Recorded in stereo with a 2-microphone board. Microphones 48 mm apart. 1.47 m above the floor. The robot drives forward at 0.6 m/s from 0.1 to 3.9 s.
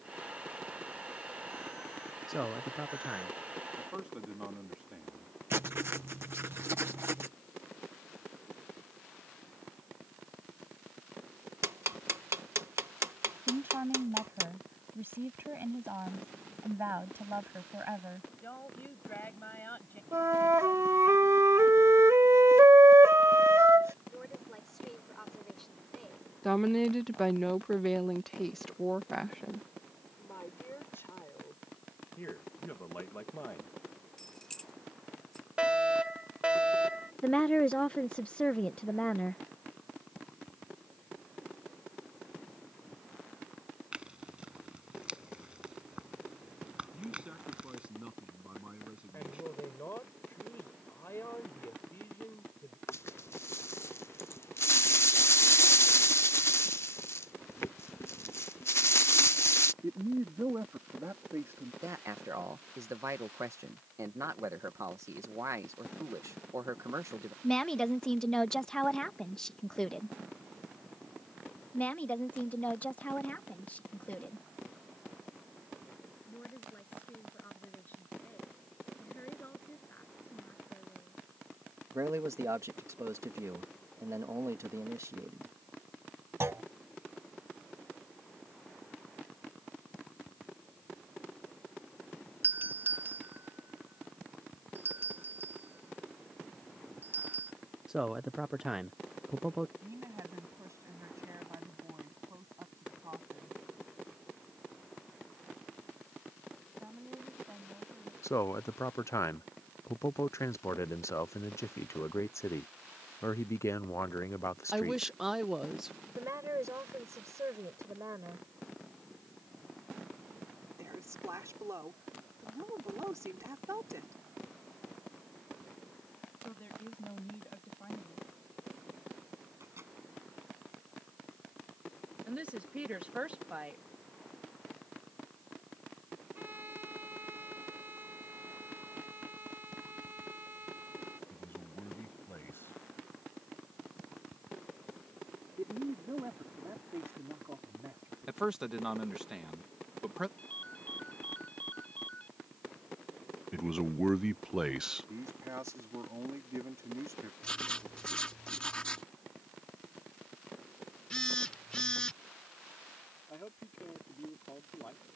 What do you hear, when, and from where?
2.3 s a man speaking: centre (ahead or behind)
3.8 s a man speaking: 25° right (ahead or behind)
5.5 s writing: 55° right (ahead or behind)
11.6 s ticking: 65° right (ahead or behind)
13.5 s a woman speaking: 45° right (ahead or behind)
18.4 s a woman speaking: 40° left (ahead or behind)
20.1 s a flute: 70° right (ahead or behind)
24.1 s a woman speaking: 10° left (ahead or behind)
26.4 s a woman speaking: 10° left (ahead or behind)
30.2 s a woman speaking: 55° left (ahead or behind)
32.2 s a man speaking: 45° left (ahead or behind)
34.2 s keys jangling: 15° left (ahead or behind)
35.6 s a fire alarm: 20° right (ahead or behind)
37.2 s a woman speaking: 25° left (ahead or behind)
43.9 s tearing paper: 20° right (ahead or behind)
46.9 s a man speaking: 25° right (ahead or behind)
49.1 s a man speaking: 55° left (ahead or behind)
52.9 s a rattle: 60° left (ahead or behind)
59.8 s a man speaking: 70° right (ahead or behind)
61.8 s a man speaking: 80° right
67.4 s a woman speaking: 15° left (ahead or behind)
71.7 s a woman speaking: 30° left (ahead or behind)
76.3 s a woman speaking: 40° left (ahead or behind)
81.9 s a man speaking: 85° right
86.4 s a clunk: 60° right (ahead or behind)
92.4 s a doorbell: 45° right (ahead or behind)
97.9 s a man speaking: 15° right (ahead or behind)
99.8 s a woman speaking: 80° right
106.8 s a woman speaking: 35° right (ahead or behind)
108.2 s a man speaking: 70° left (ahead or behind)
114.7 s a woman speaking: 5° right (ahead or behind)
116.2 s a woman speaking: 85° right
120.8 s a woman speaking: 90° right
126.4 s a woman speaking: 40° left (ahead or behind)
129.6 s a microwave: 55° right (ahead or behind)
132.3 s a woman speaking: 25° right (ahead or behind)
136.3 s a violin: 45° right (ahead or behind)
141.3 s a man speaking: 45° left (ahead or behind)
145.6 s a man speaking: 65° right (ahead or behind)
148.3 s a man speaking: 10° right (ahead or behind)
150.4 s a ringtone: 30° left (ahead or behind)
153.5 s a man speaking: 15° right (ahead or behind)
155.1 s a man speaking: 85° right
157.4 s writing: 20° left (ahead or behind)
161.1 s a phone buzzing: 20° left (ahead or behind)
163.3 s a man speaking: 30° left (ahead or behind)